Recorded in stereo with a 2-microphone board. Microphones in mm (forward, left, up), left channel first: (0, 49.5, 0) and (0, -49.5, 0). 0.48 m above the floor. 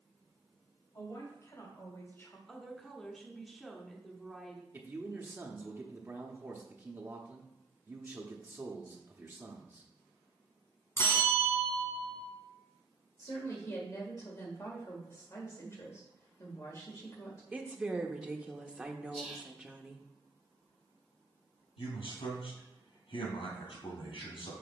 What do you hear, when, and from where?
0.9 s a woman speaking: 35° left (ahead or behind), 3.5 m; by 2.4 s 20° left (ahead or behind), 1.7 m
2.5 s a woman speaking: 5° left (ahead or behind), 1.2 m
4.7 s a man speaking: 25° right (ahead or behind), 1.1 m
11.0 s a bell: 30° left (ahead or behind), 1.2 m
13.2 s a woman speaking: 35° left (ahead or behind), 1.7 m
17.5 s a woman speaking: 15° right (ahead or behind), 0.8 m
19.1 s whispering: 5° right (ahead or behind), 2.5 m
21.8 s a man speaking: 75° left (ahead or behind), 3.5 m